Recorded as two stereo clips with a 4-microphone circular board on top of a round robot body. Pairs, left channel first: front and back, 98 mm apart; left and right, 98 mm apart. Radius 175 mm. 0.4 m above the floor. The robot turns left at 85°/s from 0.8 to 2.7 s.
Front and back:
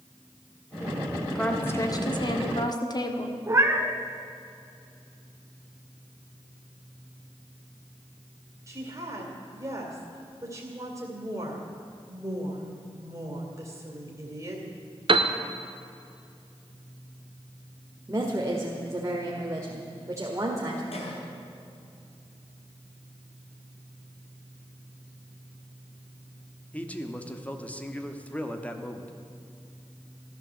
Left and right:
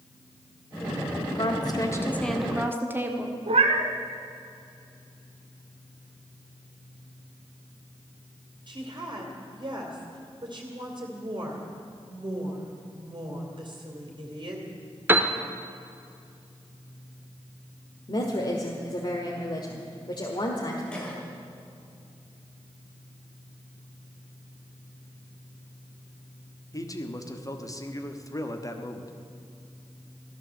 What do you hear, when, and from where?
1.4 s a woman speaking: 85° left, 2 m; by 3.4 s 25° right, 2 m
3.5 s a cat meowing: 115° right, 0.6 m
8.7 s a woman speaking: 125° right, 2.5 m
15.1 s a piano: 155° right, 1.1 m
18.1 s a woman speaking: 125° left, 1.7 m
20.9 s a cough: 10° left, 4 m
26.7 s a man speaking: 70° left, 1.6 m